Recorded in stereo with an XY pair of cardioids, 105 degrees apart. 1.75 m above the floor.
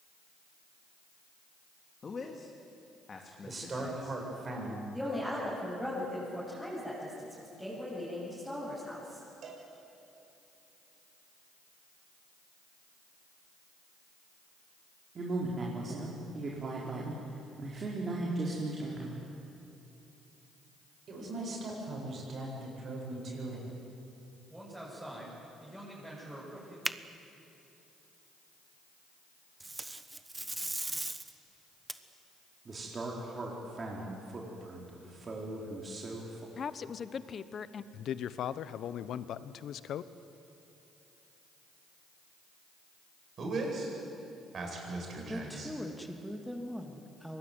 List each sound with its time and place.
2.0 s a man speaking: 35° left, 2.5 m
3.4 s a man speaking: 35° right, 7.5 m
4.9 s a woman speaking: straight ahead, 8.5 m
9.4 s a cowbell: 65° right, 6.5 m
15.2 s a woman speaking: 40° right, 4.5 m
21.1 s a woman speaking: 50° right, 9 m
24.5 s a man speaking: 5° right, 8.5 m
26.9 s a finger snap: 5° right, 0.8 m
29.6 s tape being pulled: 15° right, 1.3 m
32.6 s a man speaking: 35° right, 4.5 m
36.6 s a woman speaking: 40° left, 1.1 m
37.9 s a man speaking: 65° left, 1.0 m
43.4 s a man speaking: 50° right, 8 m
45.3 s a woman speaking: straight ahead, 3 m